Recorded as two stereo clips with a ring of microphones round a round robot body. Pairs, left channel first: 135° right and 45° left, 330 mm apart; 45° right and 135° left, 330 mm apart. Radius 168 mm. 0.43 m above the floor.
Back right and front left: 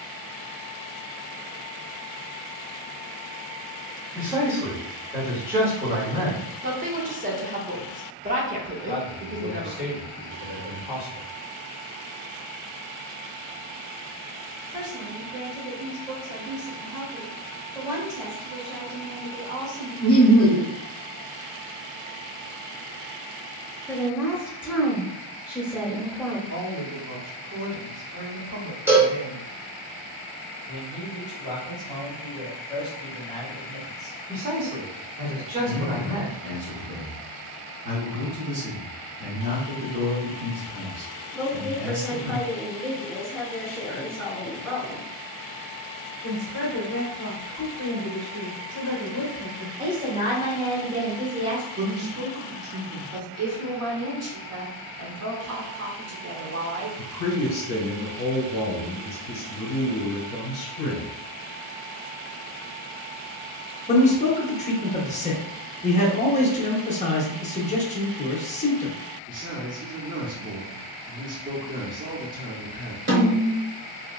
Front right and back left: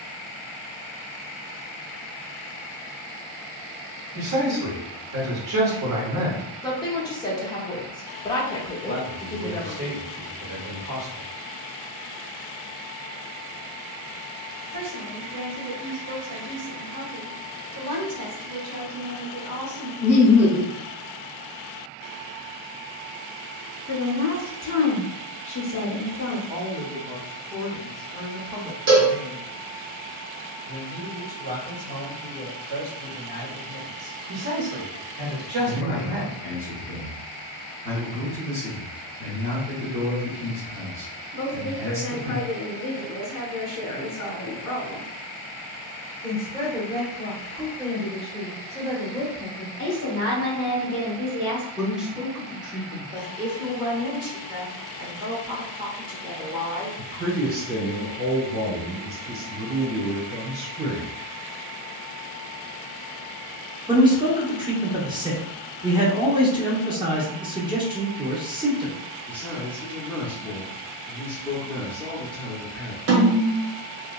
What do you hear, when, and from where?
4.2 s a man speaking: 125° left, 1.2 m
6.6 s a woman speaking: 15° left, 0.8 m
8.8 s a man speaking: 95° left, 1.9 m
14.7 s a woman speaking: 120° left, 1.4 m
20.0 s laughter: 85° right, 0.9 m
23.9 s a woman speaking: 40° right, 0.9 m
26.5 s a woman speaking: 60° left, 1.0 m
28.9 s a cowbell: 125° left, 1.1 m
30.7 s a man speaking: 120° left, 2.0 m
34.3 s a man speaking: 105° left, 1.3 m
35.6 s a man speaking: 85° left, 1.0 m
41.3 s a woman speaking: 50° right, 1.4 m
46.2 s a woman speaking: 165° right, 0.9 m
49.8 s a woman speaking: 15° right, 1.1 m
51.8 s a man speaking: 50° left, 0.8 m
53.1 s a woman speaking: 65° left, 1.0 m
57.0 s a man speaking: 165° right, 1.5 m
63.9 s a man speaking: 170° right, 0.7 m
69.3 s a man speaking: 35° left, 0.8 m
73.1 s a snare drum: 100° left, 1.2 m